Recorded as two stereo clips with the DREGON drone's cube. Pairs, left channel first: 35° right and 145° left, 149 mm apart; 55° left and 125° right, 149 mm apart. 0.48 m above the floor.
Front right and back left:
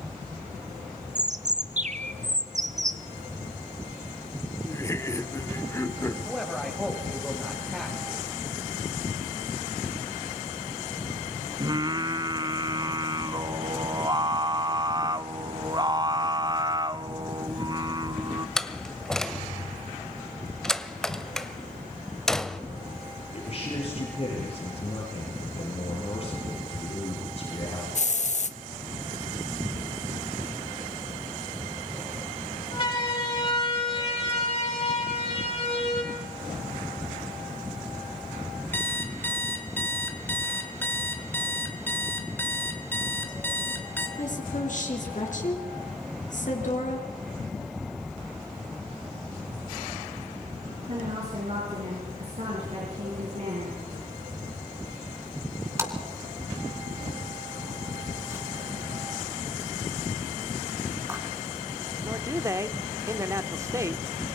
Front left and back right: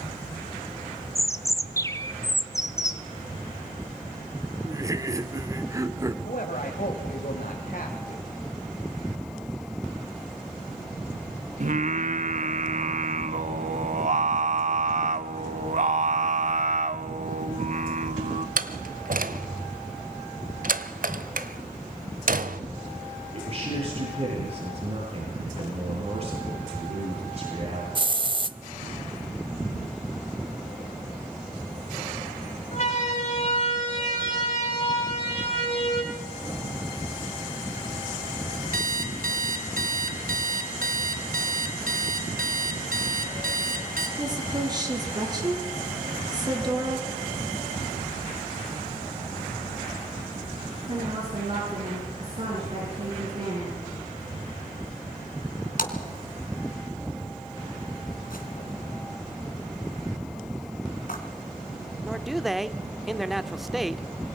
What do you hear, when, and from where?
1.1 s a bird: 120° left, 0.8 m
4.7 s laughter: 85° right, 1.1 m
6.2 s a man speaking: 55° left, 2.5 m
11.6 s singing: 155° right, 0.8 m
18.6 s a door slam: 120° right, 1.2 m
23.3 s a man speaking: 80° right, 9.5 m
27.9 s a hiss: 70° right, 0.8 m
32.7 s a siren: 20° left, 6 m; by 36.0 s 5° left, 8.5 m
38.7 s an alarm clock: 110° right, 2.5 m
44.2 s a woman speaking: 60° right, 6 m
50.8 s a woman speaking: 170° right, 6.5 m
55.8 s a splash: 75° left, 3.5 m
62.0 s a man speaking: 150° left, 0.8 m